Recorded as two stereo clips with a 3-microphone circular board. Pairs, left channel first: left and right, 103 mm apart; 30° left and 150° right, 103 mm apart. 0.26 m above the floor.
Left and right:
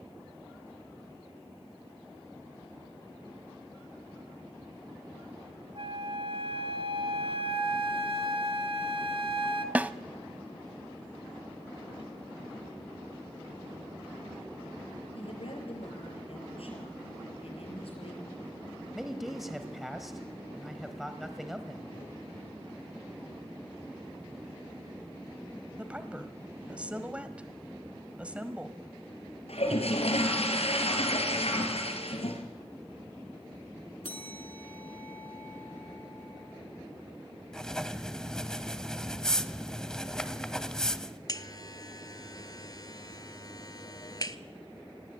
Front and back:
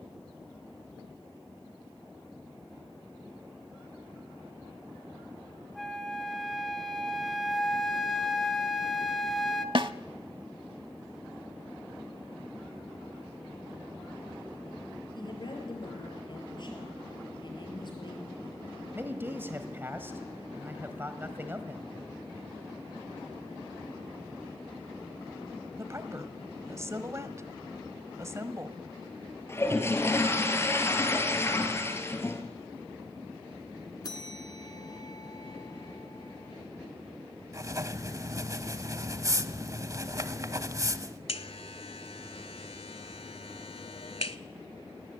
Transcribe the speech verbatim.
Many days have passed, and I have thought nothing of him. The piper, a silhouette, a symbol.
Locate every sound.
5.8 s a flute: 60° right, 1.1 m
9.8 s a snare drum: 160° right, 0.6 m
15.2 s a woman speaking: 70° left, 5.5 m
18.9 s a man speaking: 175° right, 1.4 m
25.8 s a woman speaking: 155° right, 1.3 m
29.5 s a toilet flushing: 95° left, 2.5 m
34.0 s a bell: 75° left, 2.5 m
37.5 s writing: 170° left, 0.6 m
41.3 s a buzzer: 40° left, 0.7 m